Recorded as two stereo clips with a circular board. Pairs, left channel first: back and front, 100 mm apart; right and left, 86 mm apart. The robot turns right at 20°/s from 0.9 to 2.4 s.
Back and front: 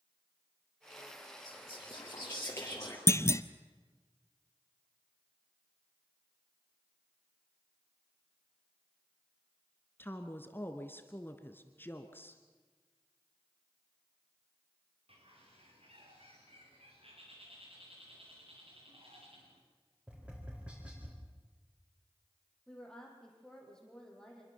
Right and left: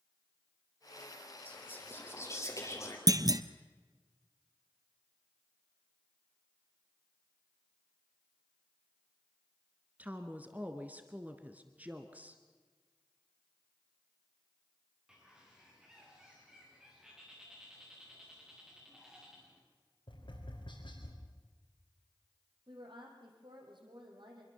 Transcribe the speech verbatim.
Tom was always full of his jokes. We were off before it was more than light enough.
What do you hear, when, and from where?
1.4 s whispering: 140° right, 2.5 m; by 3.0 s 125° right, 2.5 m
3.1 s a clunk: 125° left, 0.7 m
10.0 s a woman speaking: 140° left, 1.3 m
15.1 s a bird: 5° left, 5.5 m
20.1 s tapping: 80° right, 5 m
22.7 s a woman speaking: 100° left, 4.5 m